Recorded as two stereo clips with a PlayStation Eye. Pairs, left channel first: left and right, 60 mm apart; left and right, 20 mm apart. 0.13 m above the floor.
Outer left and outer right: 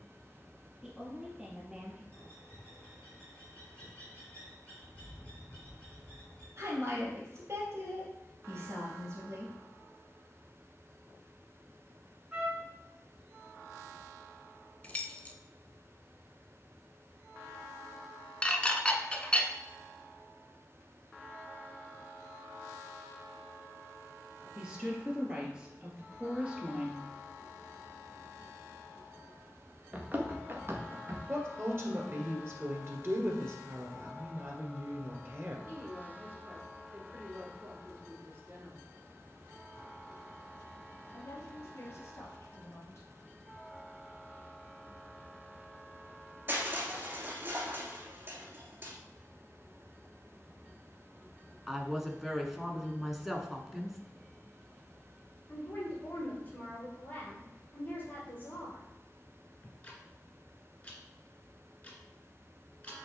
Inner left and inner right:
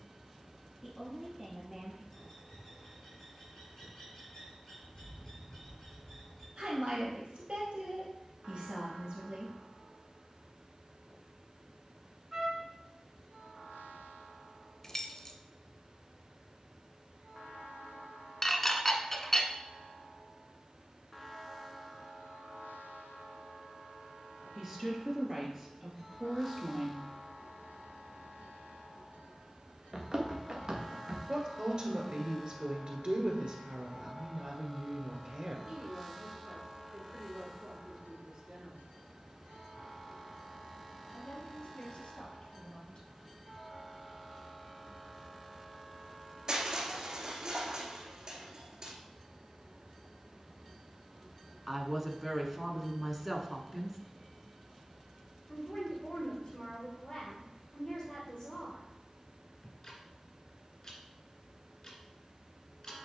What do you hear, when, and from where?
0.8 s a woman speaking: 10° right (ahead or behind), 3 m
2.1 s a bird: 20° left (ahead or behind), 3 m
6.6 s a woman speaking: 50° right (ahead or behind), 3 m
12.3 s a trumpet: 20° right (ahead or behind), 1.4 m
14.8 s keys jangling: 25° left (ahead or behind), 0.8 m
18.4 s dishes clattering: 15° left (ahead or behind), 0.8 m
24.6 s a woman speaking: 15° right (ahead or behind), 2.5 m
29.9 s running footsteps: 25° right (ahead or behind), 1.7 m; by 31.2 s 55° right (ahead or behind), 1.8 m
31.3 s a woman speaking: 45° right (ahead or behind), 1.7 m
35.7 s a woman speaking: 40° right (ahead or behind), 2.0 m
41.1 s a woman speaking: 45° left (ahead or behind), 2.5 m
46.5 s crushing: 35° right (ahead or behind), 2.5 m
51.7 s a woman speaking: 5° right (ahead or behind), 1.0 m
55.5 s a woman speaking: 30° left (ahead or behind), 2.5 m
59.6 s ticking: 20° left (ahead or behind), 1.8 m